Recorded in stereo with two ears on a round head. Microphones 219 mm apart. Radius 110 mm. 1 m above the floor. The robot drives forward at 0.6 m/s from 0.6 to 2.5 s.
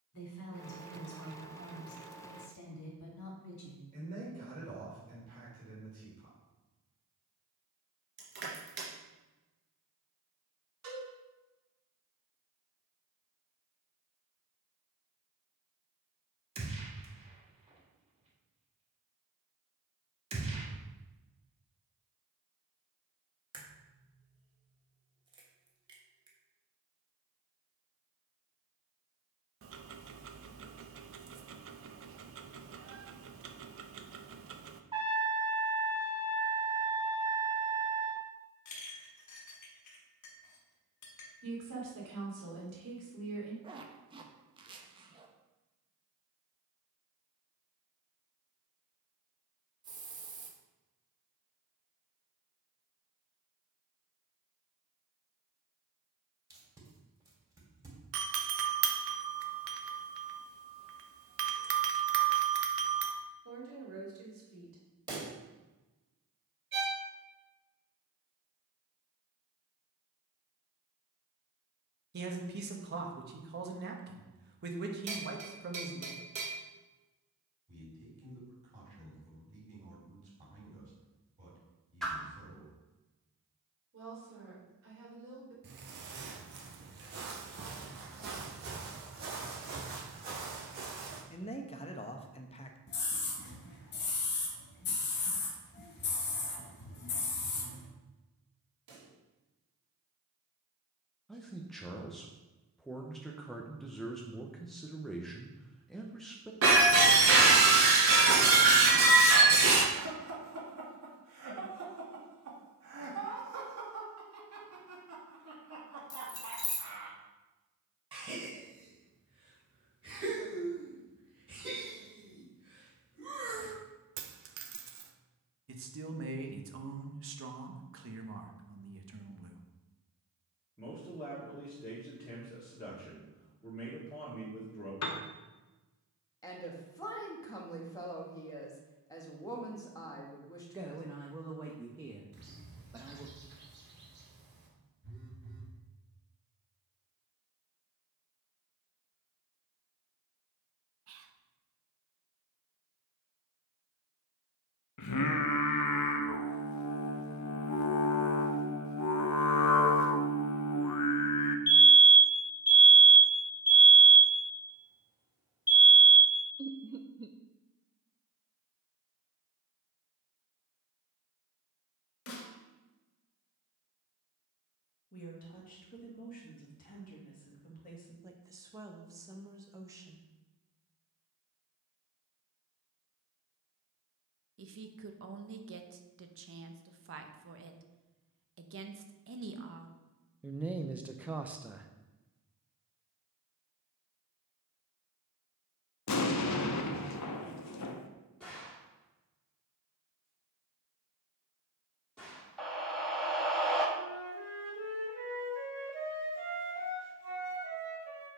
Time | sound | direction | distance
0.1 | a woman speaking | 60° left (ahead or behind) | 2.5 m
3.9 | a man speaking | 30° right (ahead or behind) | 3.5 m
8.2 | crushing | 40° right (ahead or behind) | 3 m
10.8 | a cowbell | 65° right (ahead or behind) | 4 m
16.6 | a gunshot | 25° right (ahead or behind) | 2 m
23.5 | a crack | 20° right (ahead or behind) | 1.4 m
29.6 | ticking | 55° right (ahead or behind) | 0.7 m
34.9 | a trumpet | 25° right (ahead or behind) | 3 m
38.6 | a clink | 70° left (ahead or behind) | 1.4 m
41.4 | a woman speaking | 65° right (ahead or behind) | 3 m
43.6 | a zipper | 20° right (ahead or behind) | 0.9 m
49.8 | a hiss | 15° right (ahead or behind) | 1.0 m
56.5 | tape being pulled | 10° right (ahead or behind) | 2.5 m
58.1 | a doorbell | 55° right (ahead or behind) | 0.9 m
63.5 | a woman speaking | 55° right (ahead or behind) | 2.5 m
65.1 | a pop | 15° right (ahead or behind) | 2 m
66.7 | a violin | 45° right (ahead or behind) | 3 m
72.1 | a man speaking | 40° right (ahead or behind) | 1.3 m
75.1 | a bell | 30° right (ahead or behind) | 1.9 m
77.7 | a man speaking | 30° right (ahead or behind) | 3.5 m
82.0 | a whoosh | centre (ahead or behind) | 1.5 m
83.9 | a woman speaking | 50° right (ahead or behind) | 4.5 m
85.6 | footsteps | 45° right (ahead or behind) | 1.4 m
91.3 | a man speaking | 20° left (ahead or behind) | 0.7 m
92.9 | a scream | 40° left (ahead or behind) | 1.8 m
98.9 | a pop | 75° right (ahead or behind) | 3 m
101.3 | a man speaking | centre (ahead or behind) | 0.7 m
106.6 | breaking glass | 55° right (ahead or behind) | 4 m
109.9 | laughter | 70° right (ahead or behind) | 2.5 m
116.1 | keys jangling | 15° left (ahead or behind) | 1.1 m
118.1 | a gasp | 20° right (ahead or behind) | 3 m
124.2 | a dropped coin | 50° right (ahead or behind) | 0.9 m
125.7 | a man speaking | 55° right (ahead or behind) | 1.1 m
130.8 | a man speaking | 15° left (ahead or behind) | 2.0 m
135.0 | a piano | 60° left (ahead or behind) | 1.0 m
136.4 | a woman speaking | 15° left (ahead or behind) | 1.5 m
140.7 | a man speaking | 10° right (ahead or behind) | 0.8 m
142.3 | a bird | 45° right (ahead or behind) | 2 m
145.0 | a phone buzzing | 40° right (ahead or behind) | 3 m
151.1 | whispering | 55° right (ahead or behind) | 0.8 m
155.0 | singing | 75° left (ahead or behind) | 0.7 m
161.7 | a fire alarm | 5° right (ahead or behind) | 3 m
166.6 | laughter | 15° right (ahead or behind) | 0.5 m
172.3 | a snare drum | 60° left (ahead or behind) | 1.3 m
175.1 | a woman speaking | 35° left (ahead or behind) | 1.9 m
178.2 | a woman speaking | 15° right (ahead or behind) | 1.1 m
184.6 | a woman speaking | 50° right (ahead or behind) | 0.9 m
190.4 | a man speaking | 5° right (ahead or behind) | 0.5 m
196.1 | an explosion | 70° left (ahead or behind) | 0.7 m
198.4 | a gunshot | 5° left (ahead or behind) | 2.5 m
202.6 | a scream | centre (ahead or behind) | 1.9 m
204.0 | a flute | 75° right (ahead or behind) | 3 m